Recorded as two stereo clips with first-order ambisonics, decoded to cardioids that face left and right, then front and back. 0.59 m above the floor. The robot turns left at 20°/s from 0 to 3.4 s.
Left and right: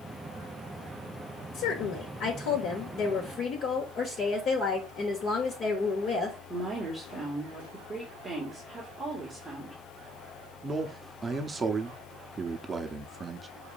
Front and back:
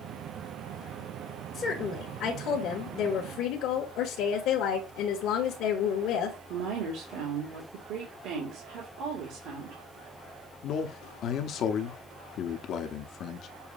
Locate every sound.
1.5 s a woman speaking: 70° left, 1.5 m; by 6.4 s 35° left, 1.5 m
6.5 s a woman speaking: 175° right, 2 m
10.6 s a man speaking: 20° right, 0.9 m